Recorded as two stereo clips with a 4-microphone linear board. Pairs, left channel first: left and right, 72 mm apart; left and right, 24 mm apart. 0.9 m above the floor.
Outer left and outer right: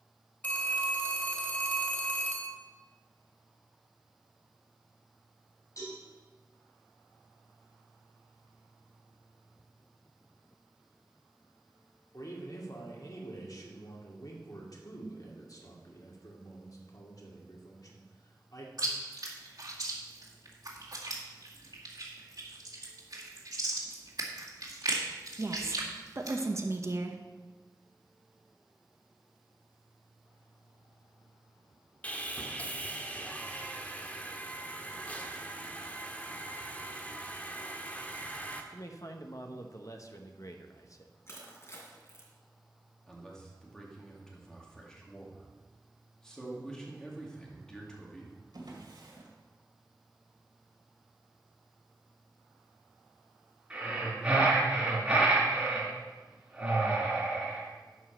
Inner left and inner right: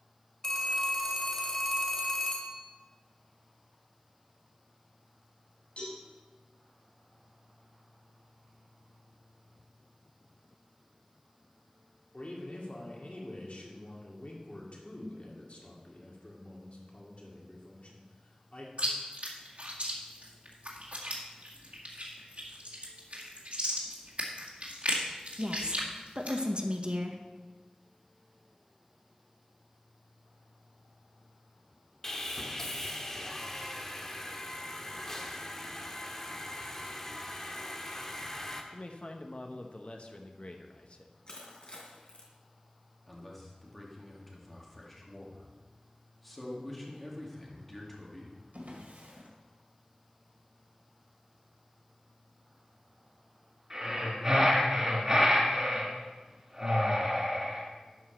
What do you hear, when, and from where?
0.4 s a phone ringing: 25° left (ahead or behind), 2 m
5.8 s a cowbell: 50° left (ahead or behind), 5 m
12.1 s a man speaking: 55° left (ahead or behind), 2 m
18.8 s chewing: 65° right (ahead or behind), 2 m
25.4 s a woman speaking: 40° right (ahead or behind), 1.0 m
32.0 s sawing: 20° left (ahead or behind), 1.0 m
38.7 s a man speaking: 50° left (ahead or behind), 0.9 m
41.3 s crushing: 40° left (ahead or behind), 2.5 m
43.1 s a man speaking: 10° left (ahead or behind), 2 m
48.5 s a drawer: 85° right, 2 m
53.7 s breathing: 20° right (ahead or behind), 3 m